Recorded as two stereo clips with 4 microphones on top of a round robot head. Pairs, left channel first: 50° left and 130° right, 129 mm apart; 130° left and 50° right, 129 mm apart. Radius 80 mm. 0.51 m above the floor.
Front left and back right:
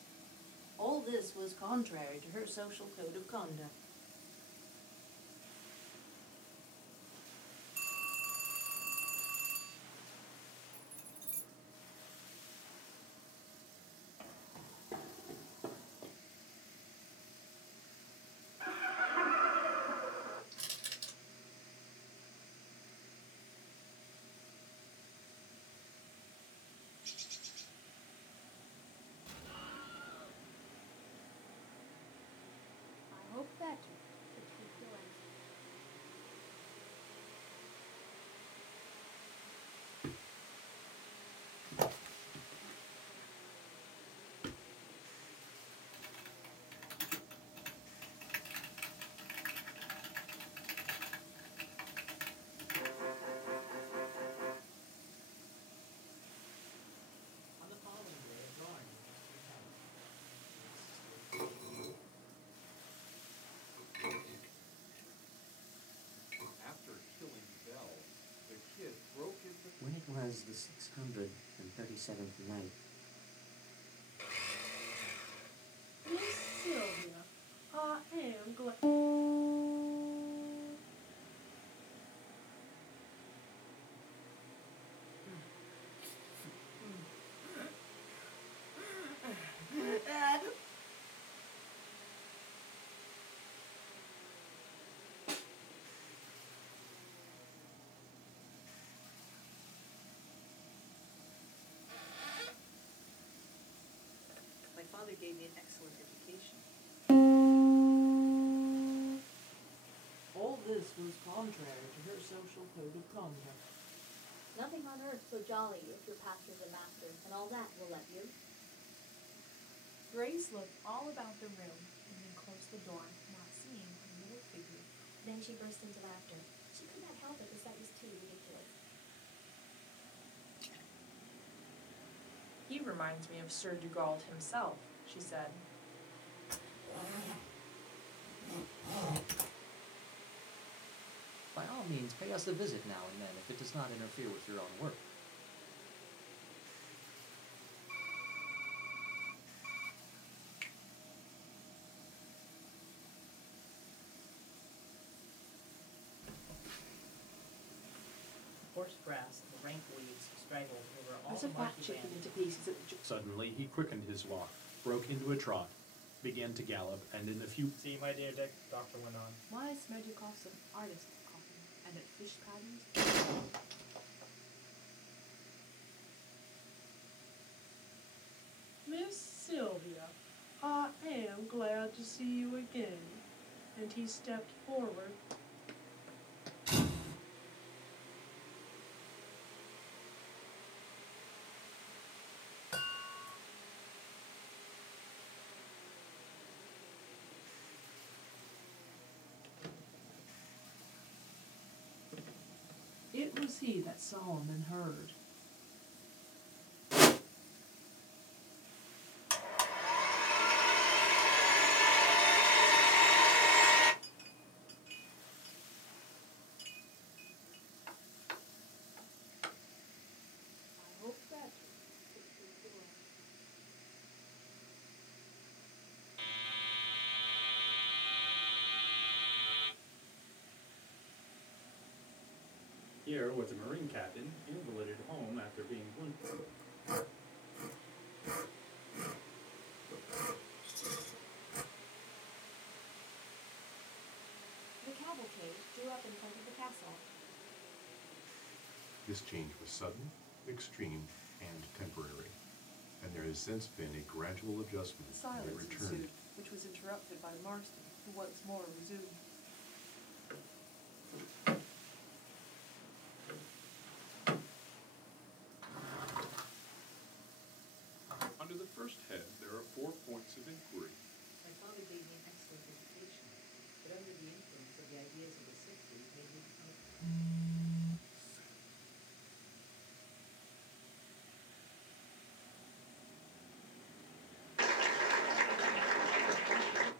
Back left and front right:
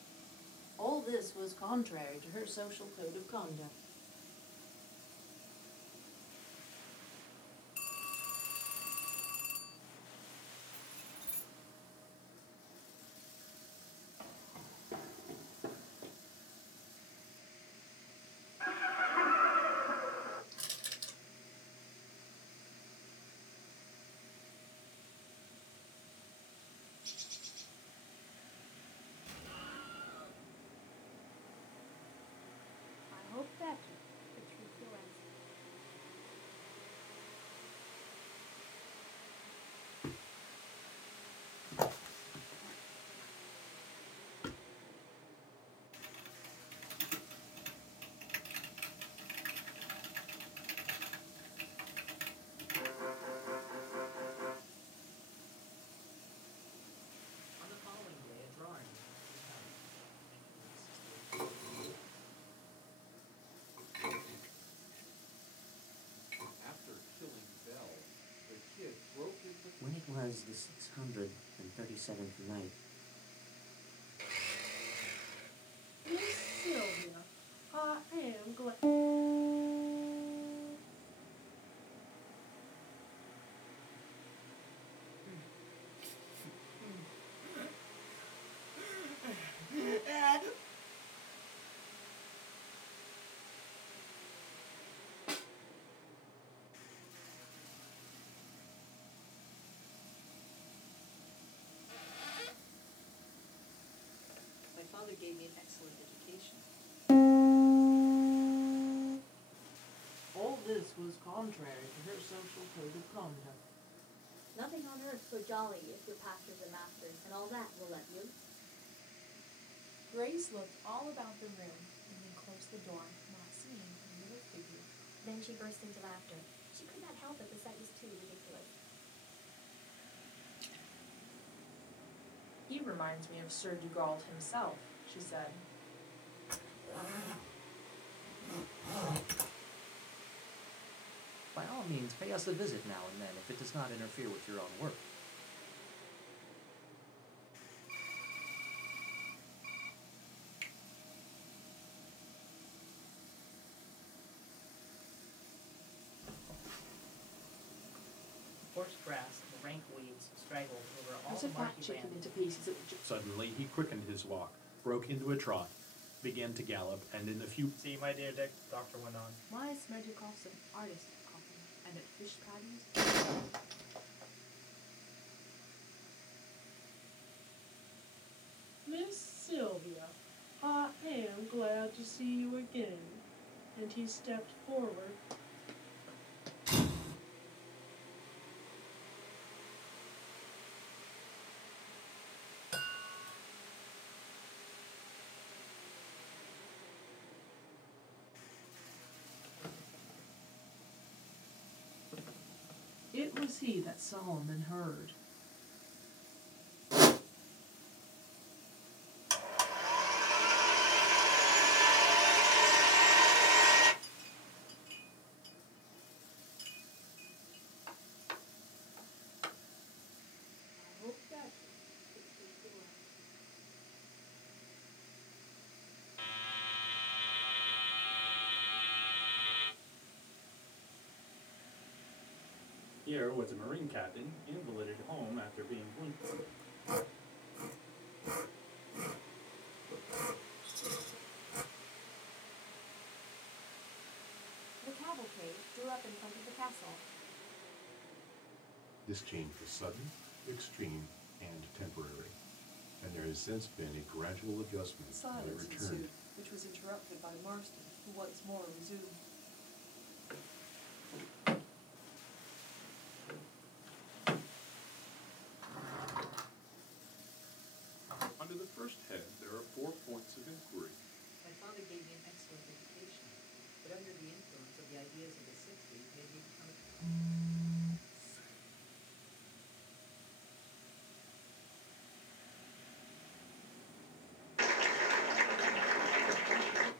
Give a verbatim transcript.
All this was contrary to her social code of conduct. Better, the truth will answer. On the following day, a drawing When it was the six hundred thirty-seventh night, Miss Sylvia, I am glad. My father gave me an excellent education. All this was contrary to her social code of conduct. Nothing on earth so jolly if your pastors and masters and all that will let you. Grace looked all about the room and then closed the door, not seeing her little figure. Then she burst into laughter. She could not help it, the sight was too ridiculous. He reminds me of Sir Dugald himself, she said. By all means, pay us a visit now and then, if it does not interfere with your own work. Coarse grass and the rank weeds straggled over all the marky land. Into pieces at the Suddenly he quickened his walk, broke into a trot, began to gallop, and in a few... See, my dear Dick, the doctor went on. My Smerdykov's an artist at coffee, and at fish patties. Miss Sylvia, I am glad to see you again. And he stepped forward. It was he that Solomon heard. Here was a Marine captain, invalided home after being wounded. The cavalcade drew up in front of the castle. This change was sudden, extreme, and temporary, and there has since been a gradual adjustment. Silence ensued, which was interrupted by Marston, who once more resumed. Under the first head, there are four points of inquiry. My father gave me an excellent education, but under the influence of the ideas of the sixties, made me become a...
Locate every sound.
0.8 s a woman speaking: 165° right, 1.7 m; by 3.8 s 115° left, 1.1 m
7.8 s a phone ringing: 160° left, 0.8 m
10.7 s keys jangling: 130° right, 1.2 m
14.2 s footsteps: 85° right, 1.4 m; by 16.2 s 30° right, 0.9 m
18.6 s laughter: 165° right, 1.2 m
20.5 s crushing: 100° right, 1.6 m
27.0 s a bird: 100° right, 1.0 m
29.3 s an explosion: 80° right, 0.9 m
33.1 s a woman speaking: 100° right, 0.7 m
40.0 s a thud: 160° right, 0.6 m
45.9 s typing on a keyboard: 35° right, 1.3 m
52.7 s a violin: 100° right, 1.8 m
57.6 s a man speaking: 110° right, 1.7 m
61.3 s dishes clattering: 105° right, 1.6 m
66.6 s a man speaking: 40° right, 1.0 m
69.8 s a man speaking: 95° right, 0.7 m
74.2 s a blender: 25° right, 0.8 m
76.0 s a woman speaking: straight behind, 1.4 m
78.8 s a piano: 90° left, 0.9 m
85.3 s crying: 55° right, 0.6 m
95.3 s a snare drum: 125° right, 1.2 m
101.6 s a squeak: straight behind, 0.5 m
104.8 s a man speaking: 120° left, 0.8 m
107.1 s a piano: 165° left, 0.9 m
110.3 s a woman speaking: 125° right, 1.8 m
114.5 s a woman speaking: 95° right, 1.6 m
120.1 s a woman speaking: 20° right, 1.0 m
125.2 s a woman speaking: 125° right, 1.5 m
130.6 s a splash: 30° right, 1.5 m
132.7 s a woman speaking: 145° left, 1.2 m
136.5 s a zipper: 120° right, 1.4 m
141.6 s a man speaking: 100° right, 0.7 m
147.9 s typing on a keyboard: 55° right, 1.1 m
150.6 s a finger snap: 30° right, 1.5 m
156.2 s a phone buzzing: 115° right, 0.7 m
158.8 s a man speaking: 120° right, 1.7 m
161.3 s a woman speaking: 165° left, 0.9 m
163.0 s a man speaking: 100° right, 0.8 m
167.8 s a man speaking: 115° right, 1.8 m
169.5 s a woman speaking: 175° right, 0.8 m
172.9 s a gunshot: 110° right, 0.8 m
178.9 s a woman speaking: 45° right, 1.4 m
185.3 s running footsteps: 110° right, 0.9 m; by 186.6 s 80° right, 0.5 m
186.7 s a camera shutter: 90° right, 1.8 m
192.7 s a chime: 30° right, 1.2 m
199.4 s a drawer: 150° right, 0.5 m
203.1 s a woman speaking: 100° right, 1.1 m
206.9 s a whoosh: 40° right, 0.6 m
209.3 s a blender: 20° right, 1.2 m
214.0 s a clink: 95° right, 1.7 m
220.8 s a woman speaking: 95° right, 1.5 m
226.2 s a buzzer: 160° right, 1.6 m
233.1 s a man speaking: 90° right, 1.3 m
236.2 s sawing: 105° right, 1.0 m
240.6 s a rattle: 25° right, 1.6 m
244.8 s a woman speaking: 115° right, 1.1 m
249.1 s a man speaking: 35° right, 1.6 m
255.1 s a woman speaking: 25° right, 1.1 m
260.3 s a drawer: 135° right, 0.9 m
265.6 s a drawer: 95° right, 0.6 m
268.4 s a man speaking: 160° left, 0.8 m
271.4 s a man speaking: 150° right, 1.6 m
276.8 s a phone buzzing: 110° right, 1.8 m
278.1 s whispering: 165° right, 1.7 m
284.6 s a clap: 80° right, 1.3 m